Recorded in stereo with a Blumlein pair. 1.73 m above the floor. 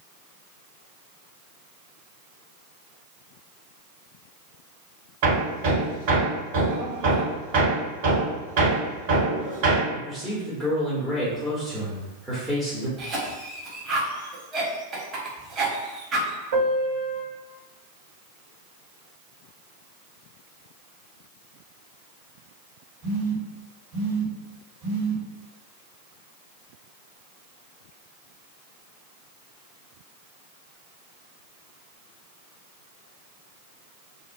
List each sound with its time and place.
5.2 s hammering: 50° right, 1.8 m
9.9 s a man speaking: straight ahead, 1.0 m
13.0 s a cough: 25° right, 1.3 m
16.5 s a piano: 55° right, 1.7 m
23.0 s a phone buzzing: 40° right, 1.4 m